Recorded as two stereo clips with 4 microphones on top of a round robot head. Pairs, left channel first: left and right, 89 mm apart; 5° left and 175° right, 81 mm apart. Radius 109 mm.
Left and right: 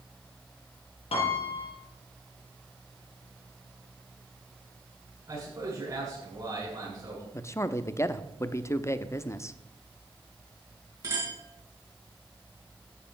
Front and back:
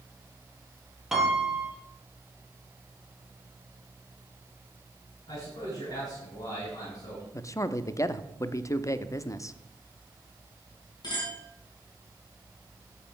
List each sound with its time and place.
1.1 s a piano: 100° left, 3.5 m
5.3 s a man speaking: 40° right, 7.5 m
7.3 s a man speaking: 40° left, 0.9 m
11.0 s a clink: 35° right, 6 m